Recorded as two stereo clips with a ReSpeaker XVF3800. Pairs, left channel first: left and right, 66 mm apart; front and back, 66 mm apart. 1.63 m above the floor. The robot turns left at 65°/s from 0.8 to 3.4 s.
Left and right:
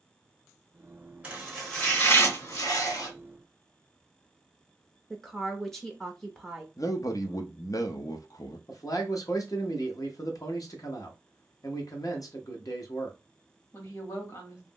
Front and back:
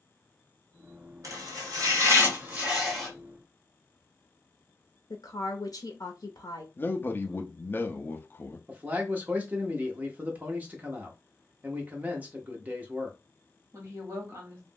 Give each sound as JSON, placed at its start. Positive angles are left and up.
{"t": 1.2, "sound": "chopping", "azimuth_deg": -155, "distance_m": 1.3}
{"t": 5.1, "sound": "a woman speaking", "azimuth_deg": 5, "distance_m": 0.6}
{"t": 6.8, "sound": "a man speaking", "azimuth_deg": 60, "distance_m": 0.6}
{"t": 8.7, "sound": "a man speaking", "azimuth_deg": 115, "distance_m": 0.7}
{"t": 13.7, "sound": "a woman speaking", "azimuth_deg": 130, "distance_m": 1.2}